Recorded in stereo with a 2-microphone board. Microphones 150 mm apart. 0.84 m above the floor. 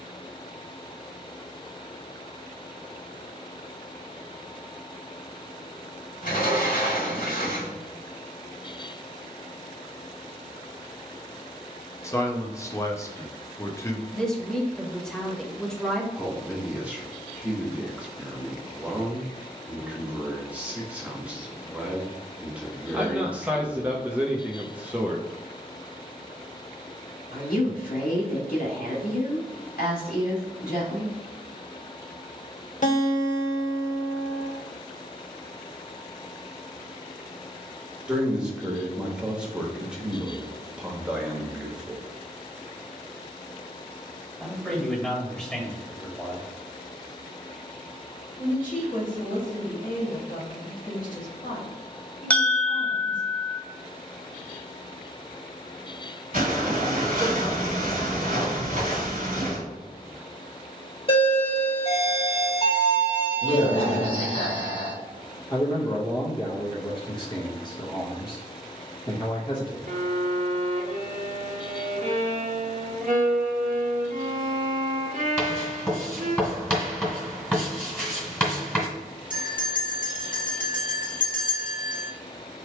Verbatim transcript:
Silence lasted for two. This reek of brutality, which rivaled. Oh, many years repeatedly experiment one and converted six ounces of bread into very... I've not sized it up as anything of the sort. Are you afraid they'd get ahead of you? Asked Edith gently. During this period, my thoughts were continually upon Diane the Beautiful. I'm afraid you would not understand, he replied. When the chief was soliciting the aid of Duncan to finish his plot, I remember a long gallery of rusting stains of arms, and how I hesitated.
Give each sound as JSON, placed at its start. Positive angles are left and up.
{"t": 6.2, "sound": "a sliding door", "side_deg": 70, "distance_m": 1.7}
{"t": 12.0, "sound": "a man speaking", "side_deg": 20, "distance_m": 0.7}
{"t": 14.1, "sound": "a woman speaking", "side_deg": 5, "distance_m": 1.0}
{"t": 16.1, "sound": "a man speaking", "side_deg": -5, "distance_m": 1.5}
{"t": 22.9, "sound": "a man speaking", "side_deg": -10, "distance_m": 0.5}
{"t": 27.3, "sound": "a woman speaking", "side_deg": 70, "distance_m": 1.8}
{"t": 32.8, "sound": "a guitar", "side_deg": 55, "distance_m": 0.9}
{"t": 38.1, "sound": "a man speaking", "side_deg": -5, "distance_m": 1.2}
{"t": 44.4, "sound": "a man speaking", "side_deg": 5, "distance_m": 2.0}
{"t": 48.4, "sound": "a woman speaking", "side_deg": 65, "distance_m": 1.8}
{"t": 52.3, "sound": "a bell", "side_deg": 10, "distance_m": 0.6}
{"t": 56.3, "sound": "breathing", "side_deg": -65, "distance_m": 1.8}
{"t": 61.1, "sound": "a doorbell", "side_deg": 35, "distance_m": 1.4}
{"t": 65.5, "sound": "a man speaking", "side_deg": 30, "distance_m": 1.0}
{"t": 69.9, "sound": "a violin", "side_deg": -55, "distance_m": 1.0}
{"t": 75.4, "sound": "writing", "side_deg": 5, "distance_m": 2.0}
{"t": 79.3, "sound": "a bell", "side_deg": 65, "distance_m": 1.5}